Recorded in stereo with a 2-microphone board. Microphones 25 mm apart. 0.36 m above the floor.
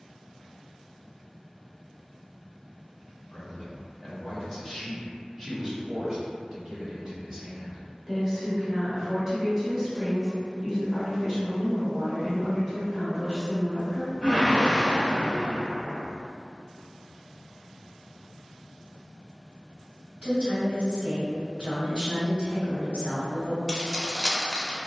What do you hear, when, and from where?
3.3 s a man speaking: 40° left (ahead or behind), 1.9 m; by 7.8 s 35° right (ahead or behind), 1.8 m
8.1 s a woman speaking: 15° right (ahead or behind), 1.1 m
14.2 s a whoosh: 55° left (ahead or behind), 1.2 m
20.2 s a woman speaking: 30° right (ahead or behind), 1.9 m
23.7 s keys jangling: 5° left (ahead or behind), 0.7 m